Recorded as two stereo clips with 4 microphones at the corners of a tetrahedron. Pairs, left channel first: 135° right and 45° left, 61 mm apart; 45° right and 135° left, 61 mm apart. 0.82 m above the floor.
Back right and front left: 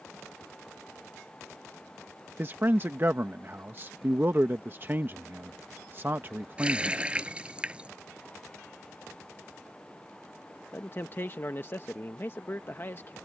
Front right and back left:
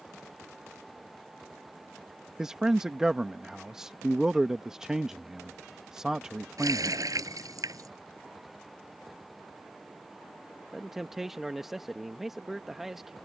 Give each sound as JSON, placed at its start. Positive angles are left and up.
{"t": 2.4, "sound": "a man speaking", "azimuth_deg": 60}
{"t": 6.6, "sound": "a running tap", "azimuth_deg": 115}
{"t": 10.7, "sound": "a man speaking", "azimuth_deg": -145}